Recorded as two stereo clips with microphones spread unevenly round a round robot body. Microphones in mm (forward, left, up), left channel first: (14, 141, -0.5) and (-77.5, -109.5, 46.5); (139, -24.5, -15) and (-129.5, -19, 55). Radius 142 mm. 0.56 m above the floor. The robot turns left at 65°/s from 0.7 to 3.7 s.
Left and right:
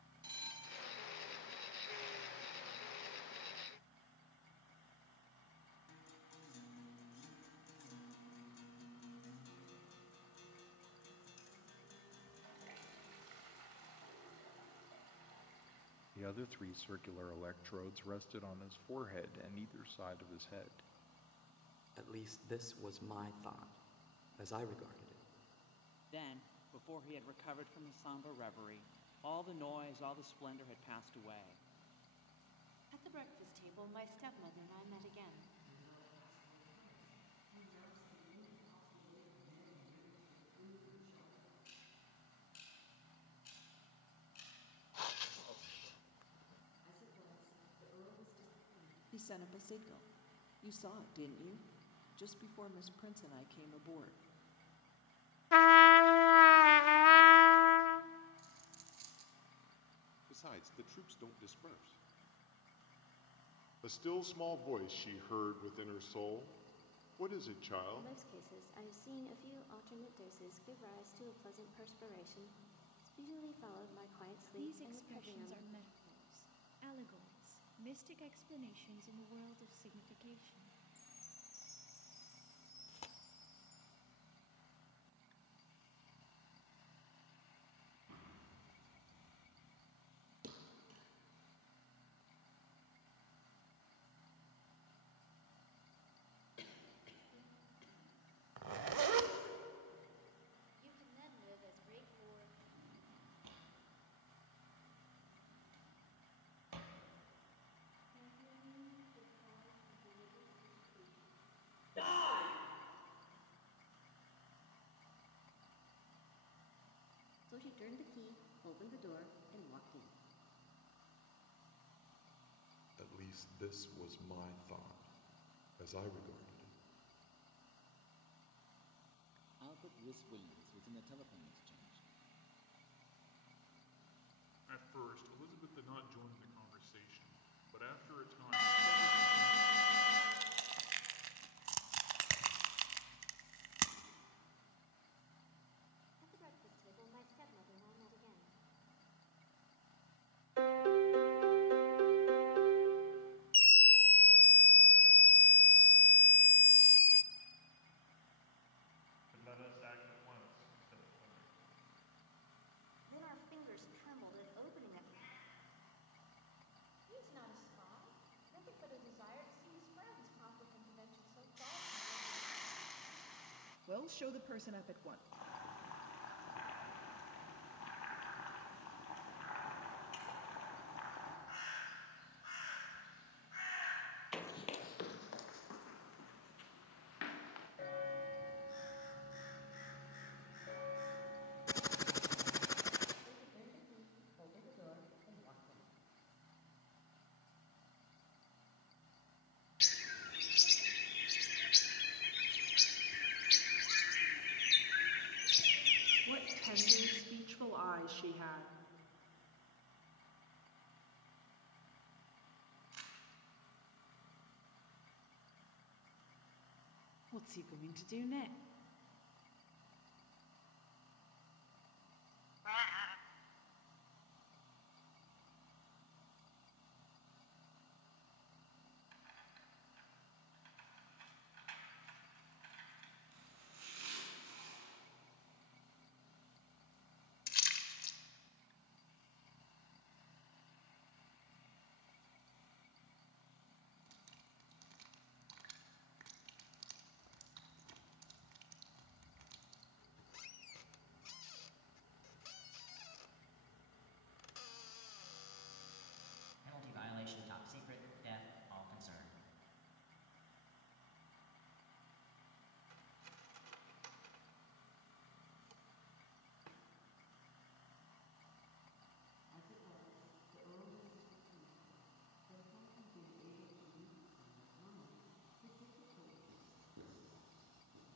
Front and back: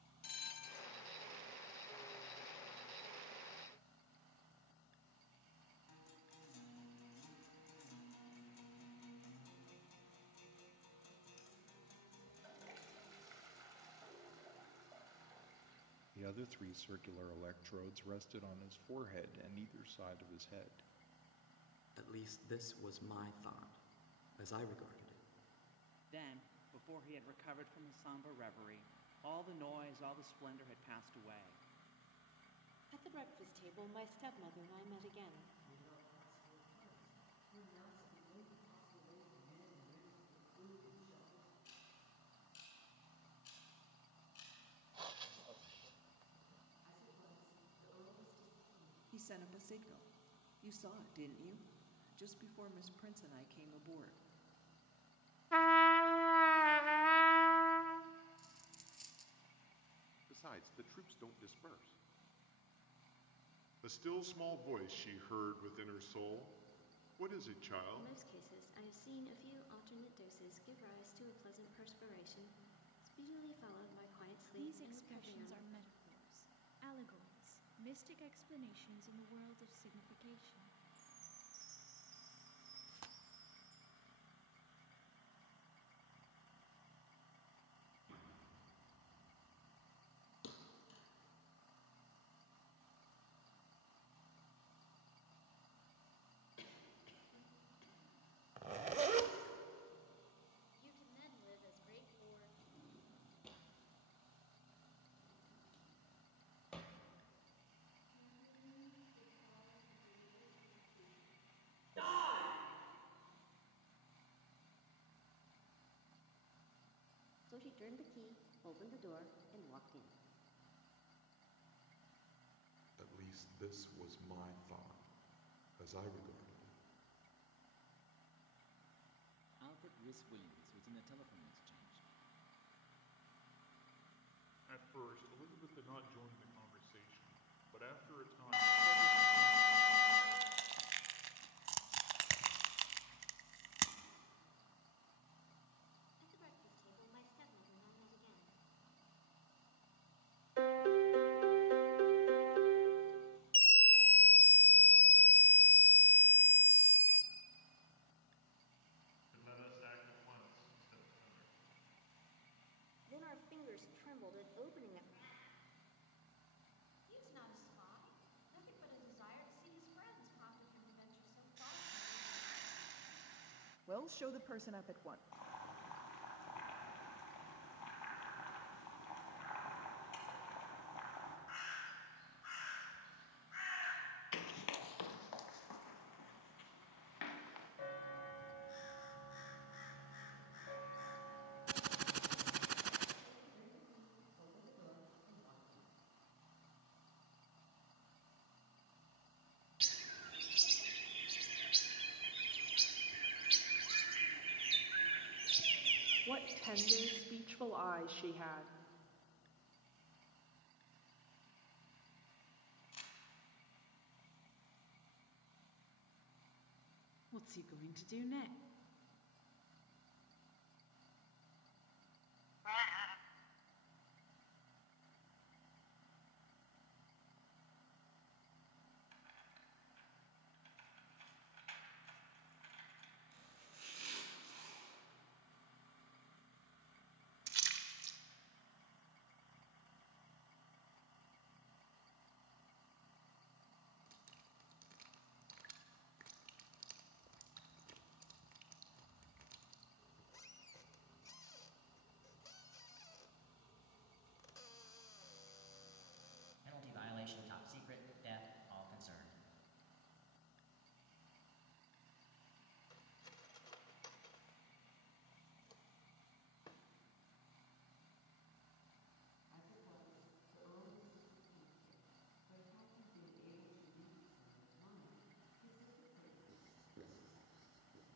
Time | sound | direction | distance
0.2 | a bell | 40° right | 0.9 m
5.9 | a guitar | 20° left | 2.5 m
12.3 | a toilet flushing | 100° right | 3.5 m
16.1 | a man speaking | 120° left | 0.7 m
22.0 | a man speaking | 15° right | 1.2 m
26.1 | a woman speaking | 110° left | 0.8 m
32.9 | a woman speaking | 105° right | 1.6 m
35.6 | a man speaking | 85° right | 8.5 m
41.6 | ticking | 10° left | 6.5 m
44.9 | breathing | 105° left | 0.6 m
46.8 | a woman speaking | 140° left | 7 m
49.1 | a woman speaking | 120° left | 1.4 m
55.5 | a trumpet | 85° left | 0.5 m
58.4 | a dropped coin | 95° right | 2 m
60.3 | a man speaking | 55° left | 1.0 m
63.8 | a man speaking | 130° left | 1.2 m
67.9 | a woman speaking | straight ahead | 1.5 m
74.6 | a woman speaking | 155° right | 1.0 m
81.0 | a chime | 140° left | 4 m
82.9 | tearing paper | 135° left | 0.8 m
88.1 | an explosion | 135° right | 7 m
90.4 | a thud | 50° right | 3.5 m
96.6 | a cough | 30° left | 2.5 m
98.6 | a zipper | 115° right | 1.5 m
100.8 | a woman speaking | 45° right | 1.9 m
102.6 | a drawer | 90° right | 3.5 m
108.1 | a woman speaking | 25° right | 9.5 m
112.0 | a shout | 125° left | 2.5 m
117.5 | a woman speaking | 75° left | 1.5 m
123.0 | a man speaking | 120° left | 2.0 m
129.6 | a man speaking | straight behind | 1.2 m
134.7 | a man speaking | 75° left | 1.8 m
138.5 | an alarm | 10° left | 5.5 m
140.3 | crushing | 145° right | 0.9 m
146.2 | a woman speaking | 25° right | 2 m
150.6 | a piano | 140° right | 0.6 m
153.5 | a scream | 25° left | 0.6 m
159.3 | a man speaking | 25° right | 4 m
163.1 | a woman speaking | 115° right | 1.8 m
165.1 | a cat meowing | 50° left | 5 m
167.1 | a woman speaking | 30° right | 3 m
171.6 | a hiss | 170° left | 0.6 m
173.9 | a woman speaking | 80° right | 0.8 m
175.3 | boiling | 25° left | 4.5 m
181.5 | a bird | straight ahead | 3.5 m
184.3 | running footsteps | 35° right | 0.6 m
187.8 | a bell | 5° left | 3 m
191.7 | typing on a keyboard | 150° left | 1.1 m
193.2 | a woman speaking | 150° left | 3.5 m
199.8 | a bird | 100° left | 1.1 m
206.3 | a woman speaking | 85° right | 1.5 m
212.9 | crumpling | 70° right | 3 m
217.3 | a woman speaking | 20° left | 1.0 m
222.7 | a cat meowing | 25° left | 0.7 m
229.1 | keys jangling | 110° right | 3.5 m
233.3 | chopping | 125° right | 7 m
237.5 | a splash | 120° left | 1.8 m
244.1 | dripping | 115° right | 1.8 m
250.0 | a squeak | 70° left | 1.0 m
256.6 | a man speaking | 140° right | 4.5 m
262.9 | cutlery clinking | 70° right | 1.5 m
269.5 | a woman speaking | 10° right | 5 m
276.5 | writing | 130° right | 8 m